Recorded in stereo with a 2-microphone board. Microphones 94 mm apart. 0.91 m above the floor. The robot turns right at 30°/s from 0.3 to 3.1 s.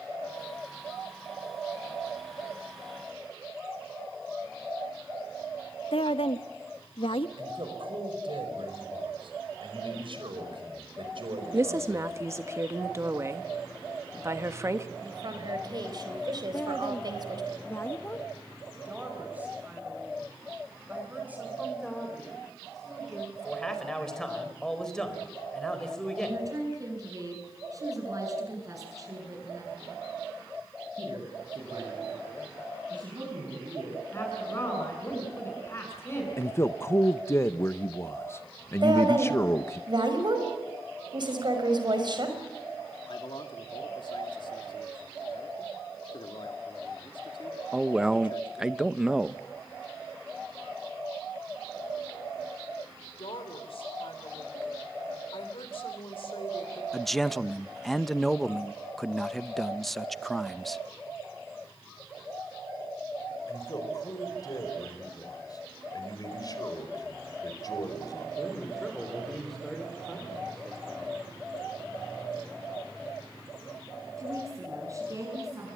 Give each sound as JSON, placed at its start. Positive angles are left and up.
{"t": 5.9, "sound": "a woman speaking", "side_deg": 75, "distance_m": 1.0}
{"t": 7.4, "sound": "a man speaking", "side_deg": -65, "distance_m": 5.0}
{"t": 11.5, "sound": "a woman speaking", "side_deg": -30, "distance_m": 1.4}
{"t": 15.0, "sound": "a woman speaking", "side_deg": -50, "distance_m": 4.0}
{"t": 16.5, "sound": "a woman speaking", "side_deg": 25, "distance_m": 1.5}
{"t": 18.9, "sound": "a woman speaking", "side_deg": -15, "distance_m": 5.5}
{"t": 21.6, "sound": "a woman speaking", "side_deg": 5, "distance_m": 4.0}
{"t": 23.4, "sound": "a man speaking", "side_deg": 5, "distance_m": 4.5}
{"t": 26.2, "sound": "a woman speaking", "side_deg": -35, "distance_m": 9.0}
{"t": 31.0, "sound": "a man speaking", "side_deg": -55, "distance_m": 7.5}
{"t": 34.1, "sound": "a woman speaking", "side_deg": 25, "distance_m": 9.0}
{"t": 36.4, "sound": "a man speaking", "side_deg": 25, "distance_m": 0.6}
{"t": 38.8, "sound": "a woman speaking", "side_deg": -55, "distance_m": 5.5}
{"t": 43.1, "sound": "a man speaking", "side_deg": 55, "distance_m": 2.5}
{"t": 47.7, "sound": "a man speaking", "side_deg": -10, "distance_m": 0.6}
{"t": 53.2, "sound": "a woman speaking", "side_deg": 75, "distance_m": 3.5}
{"t": 56.9, "sound": "a man speaking", "side_deg": 0, "distance_m": 0.6}
{"t": 63.5, "sound": "a man speaking", "side_deg": 45, "distance_m": 4.5}
{"t": 68.4, "sound": "a man speaking", "side_deg": 5, "distance_m": 3.5}
{"t": 74.2, "sound": "a woman speaking", "side_deg": -35, "distance_m": 8.0}